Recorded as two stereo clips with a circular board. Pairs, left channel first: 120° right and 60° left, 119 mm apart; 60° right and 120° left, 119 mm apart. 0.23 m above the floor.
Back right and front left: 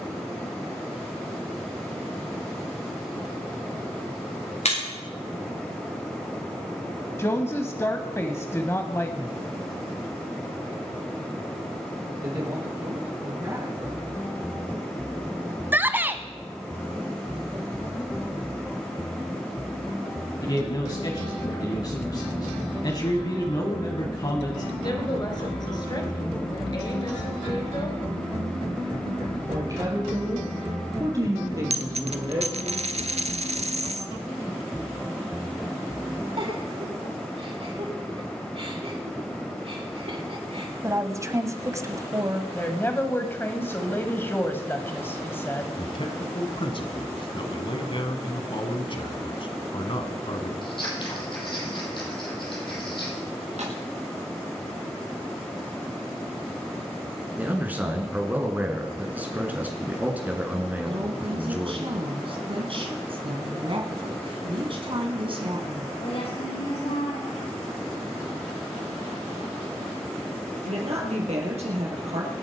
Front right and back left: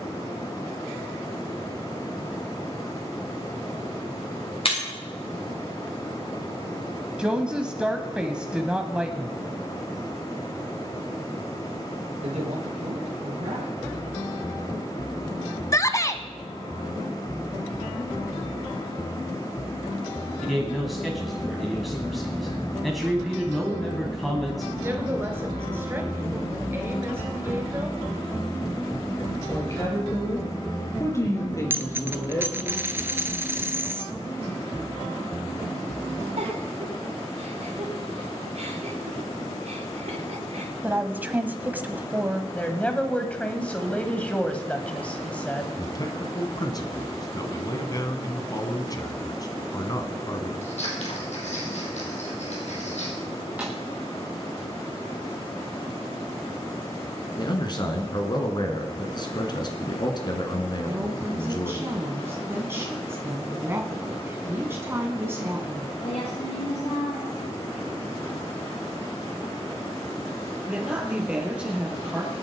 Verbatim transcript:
Jones's dark face did not lighten. Did it want Stop it! He gave no sketches of the radio sources, and she repeated no member comments. Nevertheless, it was a striking A investigator. Foreshadowing. What do you think of little Leslie? But I was transfixed with horror. There never were trains so late as yours, Duchess, he said. The technical principles they'll be laying down in the following chapters are not part of this. The undersigned are well aware that this protest will be altogether unavailable to the majority. That shoots them rapidly each time this happens. Would it not be better to have a cart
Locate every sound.
4.7 s breaking glass: 100° right, 8 m
7.2 s a woman speaking: 165° right, 1.1 m
12.2 s a man speaking: 110° left, 4 m
15.7 s a shout: 10° right, 1.4 m
20.4 s a man speaking: 150° right, 1.9 m
24.8 s a woman speaking: 170° right, 3.5 m
29.5 s a woman speaking: straight ahead, 6 m
31.7 s a dropped coin: 50° left, 1.0 m
36.4 s a giggle: 95° left, 7.5 m
40.8 s a woman speaking: 65° left, 1.3 m
42.5 s a woman speaking: 110° right, 1.5 m
45.8 s a man speaking: 105° right, 1.7 m
50.6 s scissors: 75° right, 5 m
53.6 s a snare drum: 40° left, 5 m
57.4 s a man speaking: 15° right, 2.5 m
60.9 s a woman speaking: 55° left, 2 m
66.0 s a woman speaking: 90° right, 8 m
70.7 s a woman speaking: 40° left, 4.5 m